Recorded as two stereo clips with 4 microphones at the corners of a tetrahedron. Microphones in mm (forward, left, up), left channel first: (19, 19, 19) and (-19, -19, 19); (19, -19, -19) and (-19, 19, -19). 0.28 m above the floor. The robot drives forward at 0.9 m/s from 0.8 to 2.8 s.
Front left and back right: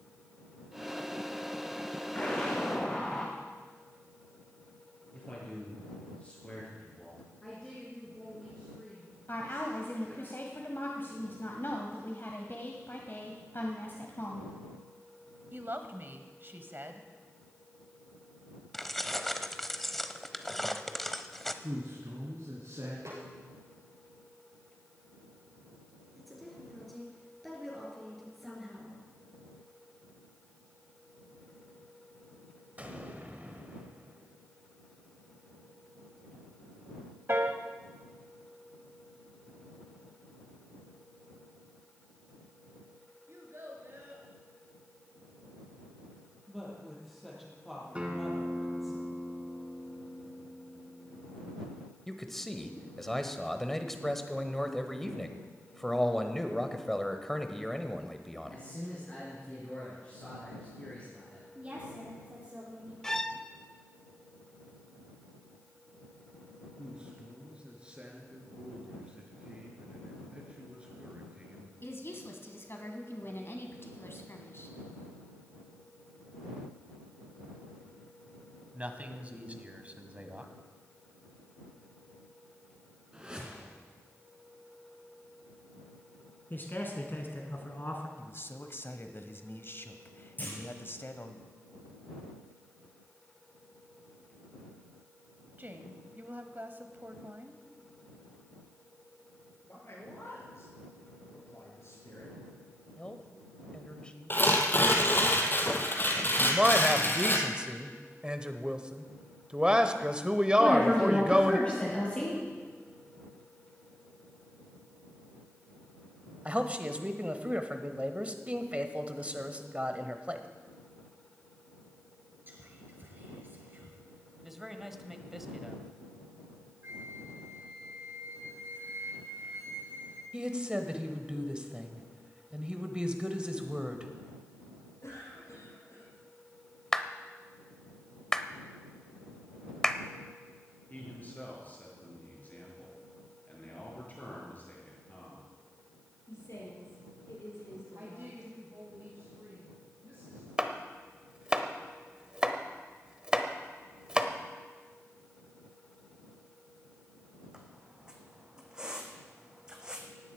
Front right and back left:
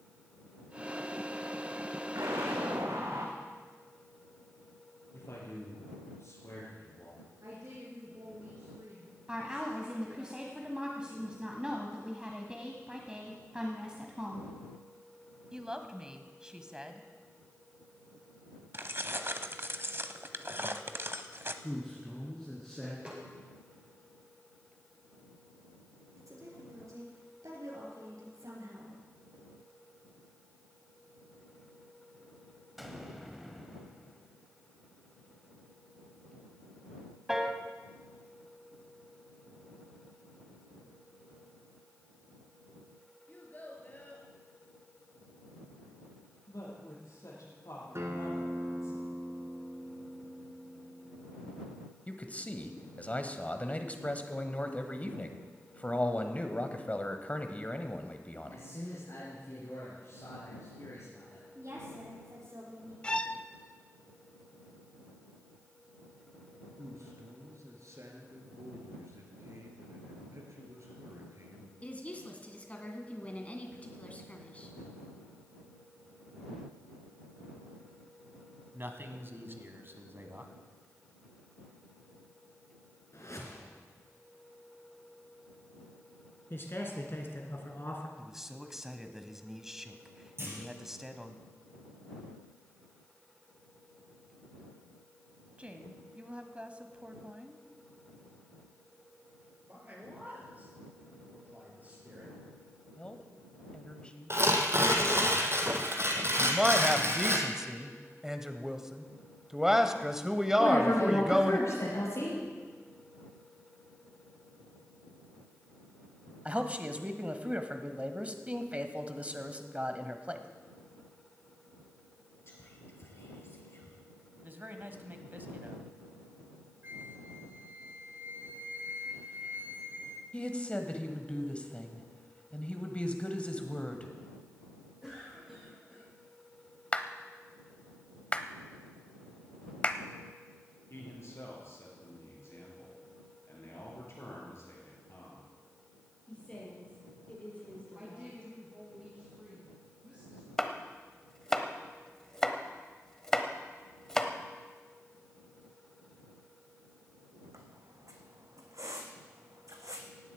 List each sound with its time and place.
2.1 s an explosion: 115° left, 3.5 m; by 3.4 s 120° left, 3.5 m
5.1 s a man speaking: 20° right, 6.5 m
7.4 s a woman speaking: 125° left, 3.5 m
9.3 s a woman speaking: 70° left, 1.8 m
15.5 s a woman speaking: 155° right, 1.5 m
18.7 s keys jangling: 130° left, 0.8 m
21.6 s a man speaking: 130° right, 3 m
23.1 s a snare drum: 155° right, 7.5 m
26.2 s a woman speaking: 135° left, 5 m
32.8 s an explosion: 140° right, 1.6 m
37.3 s a piano: 145° right, 1.2 m
43.3 s a child speaking: 100° right, 3.5 m
46.5 s a woman speaking: 45° right, 7 m
48.0 s a guitar: 160° left, 2.5 m
52.1 s a man speaking: 35° right, 1.3 m
58.5 s a man speaking: 20° right, 4 m
61.5 s a woman speaking: 160° left, 8.5 m
63.0 s a violin: 20° right, 0.7 m
66.8 s a man speaking: 155° left, 3.5 m
71.8 s a woman speaking: 15° left, 2.5 m
78.7 s a man speaking: 165° left, 1.6 m
83.1 s a whoosh: 60° right, 3.5 m
86.5 s a man speaking: 5° right, 3 m
88.2 s a man speaking: 55° left, 1.3 m
90.4 s a clunk: 100° left, 7 m
95.6 s a woman speaking: 170° right, 1.5 m
99.7 s a man speaking: 80° left, 6 m
103.0 s a woman speaking: straight ahead, 1.2 m
104.3 s tearing paper: 95° left, 2 m
106.4 s a man speaking: 165° right, 1.0 m
110.6 s a woman speaking: 25° right, 7.5 m
116.5 s a man speaking: straight behind, 1.1 m
122.5 s whispering: 85° right, 4.5 m
124.4 s a man speaking: 145° left, 1.5 m
126.8 s a flute: 175° right, 2 m
130.3 s a woman speaking: 85° right, 1.6 m
135.0 s a cough: 55° left, 9.5 m
136.9 s a clap: 20° right, 0.8 m
140.9 s a man speaking: 10° right, 5.5 m
146.3 s a woman speaking: 20° left, 7.5 m
147.9 s a woman speaking: 165° right, 2.5 m
150.6 s chopping: 100° right, 1.1 m
157.5 s a squeak: 150° left, 2 m